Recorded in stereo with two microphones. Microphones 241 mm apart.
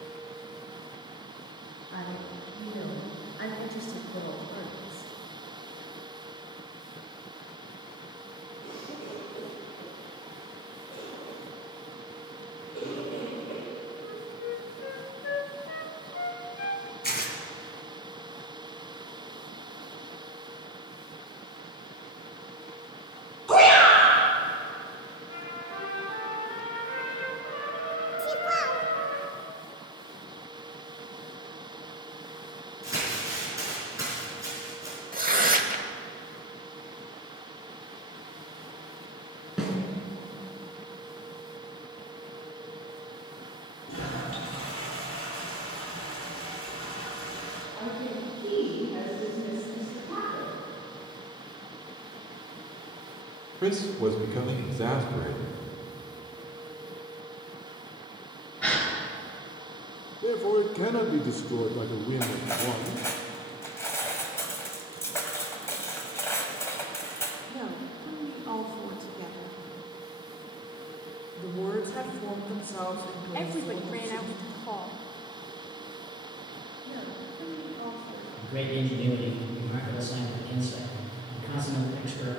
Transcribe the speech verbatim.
I, you know, I'm interested in little birds. Chris was becoming exasperated. Therefore, it cannot be destroyed by the wind and the water. No, only all four together. The words had formed themselves into a Everybody ran out into the hall. No, only all four. Great ingenuity, remarkable scientific insight, and consummate expert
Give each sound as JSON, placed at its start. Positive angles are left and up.
{"t": 1.9, "sound": "a woman speaking", "side_deg": 70, "distance_m": 3.0}
{"t": 8.6, "sound": "a cough", "side_deg": 20, "distance_m": 6.0}
{"t": 14.0, "sound": "a flute", "side_deg": 70, "distance_m": 0.8}
{"t": 17.0, "sound": "tearing paper", "side_deg": 40, "distance_m": 1.7}
{"t": 23.5, "sound": "a shout", "side_deg": 0, "distance_m": 5.0}
{"t": 25.3, "sound": "a trumpet", "side_deg": 80, "distance_m": 3.5}
{"t": 28.2, "sound": "a child speaking", "side_deg": 0, "distance_m": 0.7}
{"t": 32.8, "sound": "crumpling", "side_deg": -15, "distance_m": 5.5}
{"t": 35.1, "sound": "tearing paper", "side_deg": -35, "distance_m": 0.9}
{"t": 39.6, "sound": "a snare drum", "side_deg": 0, "distance_m": 3.0}
{"t": 43.9, "sound": "a toilet flushing", "side_deg": 70, "distance_m": 3.5}
{"t": 47.8, "sound": "a woman speaking", "side_deg": -10, "distance_m": 4.0}
{"t": 53.6, "sound": "a man speaking", "side_deg": -15, "distance_m": 1.3}
{"t": 58.6, "sound": "a gasp", "side_deg": 5, "distance_m": 3.5}
{"t": 60.2, "sound": "a man speaking", "side_deg": 25, "distance_m": 0.8}
{"t": 62.2, "sound": "cutlery clinking", "side_deg": 10, "distance_m": 1.6}
{"t": 67.5, "sound": "a woman speaking", "side_deg": -20, "distance_m": 1.3}
{"t": 71.3, "sound": "a woman speaking", "side_deg": 10, "distance_m": 1.3}
{"t": 73.3, "sound": "a woman speaking", "side_deg": 10, "distance_m": 0.8}
{"t": 76.8, "sound": "a woman speaking", "side_deg": -40, "distance_m": 1.8}
{"t": 78.4, "sound": "a man speaking", "side_deg": -30, "distance_m": 6.0}